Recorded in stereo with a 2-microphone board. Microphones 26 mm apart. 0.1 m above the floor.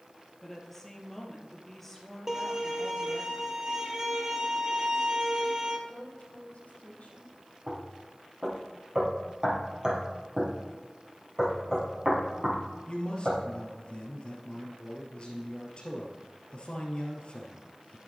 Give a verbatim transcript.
But at the same moment, the bees swarmed out and all together. You must know, then, that my boy was in the artillery, a fine young fellow.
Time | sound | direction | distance
0.4 | a woman speaking | 10° left (ahead or behind) | 2.5 m
2.3 | a violin | 20° right (ahead or behind) | 1.2 m
5.9 | a woman speaking | 65° left (ahead or behind) | 3.5 m
7.7 | knocking | 30° right (ahead or behind) | 2.5 m
12.9 | a man speaking | 40° left (ahead or behind) | 1.7 m